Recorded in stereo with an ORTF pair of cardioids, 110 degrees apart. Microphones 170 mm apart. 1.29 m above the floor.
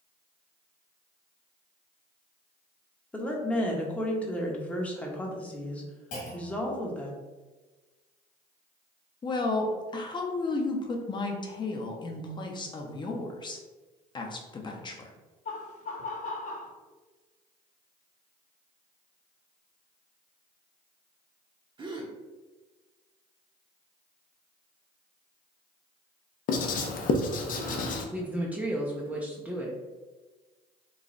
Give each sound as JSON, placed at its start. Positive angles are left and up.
{"t": 3.1, "sound": "a woman speaking", "azimuth_deg": 5, "distance_m": 0.8}
{"t": 6.1, "sound": "a clunk", "azimuth_deg": 45, "distance_m": 1.3}
{"t": 9.2, "sound": "a woman speaking", "azimuth_deg": 25, "distance_m": 0.7}
{"t": 15.4, "sound": "laughter", "azimuth_deg": 45, "distance_m": 1.0}
{"t": 21.8, "sound": "a gasp", "azimuth_deg": -30, "distance_m": 0.8}
{"t": 26.5, "sound": "writing", "azimuth_deg": 55, "distance_m": 0.6}
{"t": 28.1, "sound": "a woman speaking", "azimuth_deg": -10, "distance_m": 0.5}